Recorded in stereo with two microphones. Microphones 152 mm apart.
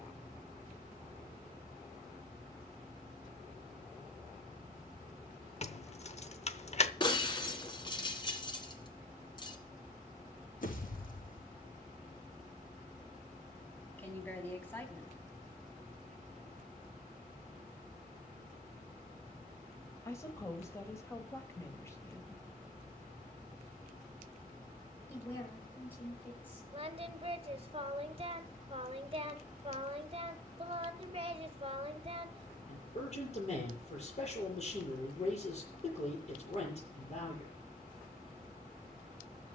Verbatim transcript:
Can you bear the excitement? I suppose that is how blackmailers do. Beware, it's London Bridge is falling down, falling down, falling down. The London Bridge is falling down. The urgent demand for special machinery raises quickly its rent and value.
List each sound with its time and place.
5.6 s keys jangling: 45° left (ahead or behind), 0.9 m
7.0 s breaking glass: 30° left (ahead or behind), 1.7 m
10.6 s a pop: 60° left (ahead or behind), 4.5 m
14.0 s a woman speaking: 15° left (ahead or behind), 2.5 m
20.1 s a woman speaking: 20° left (ahead or behind), 2.5 m
25.1 s a woman speaking: 15° left (ahead or behind), 8.5 m
26.7 s singing: 40° right (ahead or behind), 1.1 m
32.7 s a man speaking: 45° left (ahead or behind), 9 m